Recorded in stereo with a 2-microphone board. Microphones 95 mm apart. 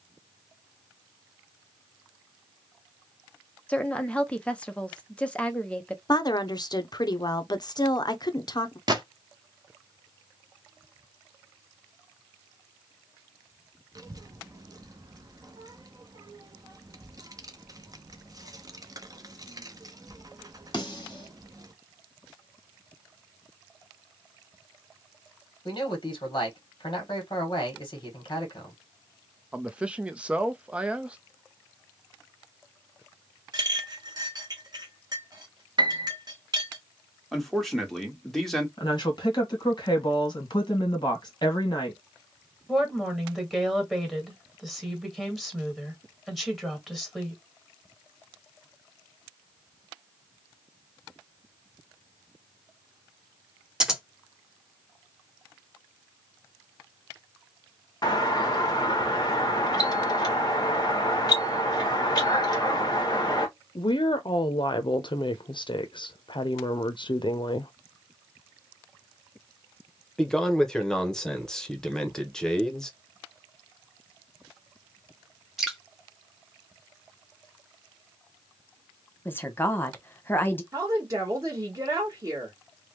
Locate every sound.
3.7 s a woman speaking: 15° left (ahead or behind), 0.6 m
6.1 s a woman speaking: 45° left (ahead or behind), 0.6 m
8.9 s a gunshot: 45° right (ahead or behind), 0.9 m
13.9 s a child speaking: 40° right (ahead or behind), 0.7 m
20.7 s a snare drum: 45° left (ahead or behind), 1.4 m
25.6 s a man speaking: 50° left (ahead or behind), 1.4 m
29.5 s a man speaking: 10° right (ahead or behind), 0.5 m
33.5 s a clink: 45° right (ahead or behind), 1.2 m
35.8 s a piano: 50° right (ahead or behind), 0.7 m
37.3 s a man speaking: 5° left (ahead or behind), 1.3 m
38.8 s a woman speaking: 50° left (ahead or behind), 1.6 m
42.7 s a woman speaking: centre (ahead or behind), 1.6 m
53.8 s scissors: 10° right (ahead or behind), 1.0 m
58.0 s a doorbell: 45° left (ahead or behind), 1.0 m
63.8 s a woman speaking: 55° left (ahead or behind), 0.5 m
70.2 s a man speaking: 5° left (ahead or behind), 0.8 m
75.6 s dripping: 5° right (ahead or behind), 1.3 m
79.2 s a woman speaking: 20° left (ahead or behind), 0.8 m
80.7 s a woman speaking: 35° right (ahead or behind), 1.1 m